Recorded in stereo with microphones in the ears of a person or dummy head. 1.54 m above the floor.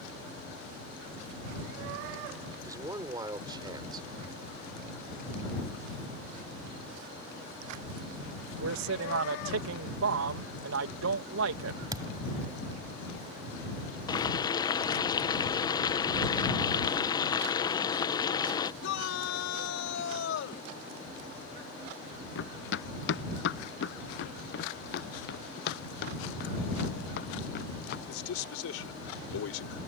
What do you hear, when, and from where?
2.6 s a man speaking: 15° right (ahead or behind); by 4.2 s 20° right (ahead or behind)
8.6 s a man speaking: 80° right
11.9 s a thud: 15° right (ahead or behind)
14.1 s boiling: 20° left (ahead or behind)
18.8 s a shout: 65° left (ahead or behind)
22.4 s running footsteps: 75° left (ahead or behind); by 28.0 s 65° left (ahead or behind)
28.1 s a man speaking: 80° left